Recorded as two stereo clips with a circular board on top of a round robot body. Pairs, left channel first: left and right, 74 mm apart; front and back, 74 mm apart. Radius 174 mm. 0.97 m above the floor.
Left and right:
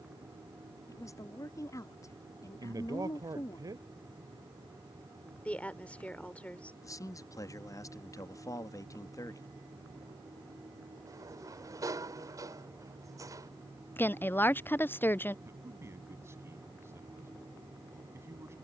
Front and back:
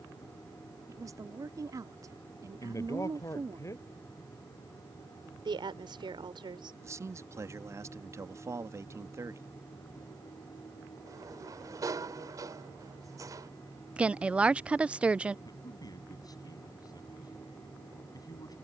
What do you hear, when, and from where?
0.9 s a woman speaking: 135° left
2.6 s a man speaking: 50° right
5.5 s a woman speaking: 165° left
6.8 s a man speaking: 130° left
11.1 s a sliding door: 135° right
14.0 s a woman speaking: 120° left
15.4 s a man speaking: 35° right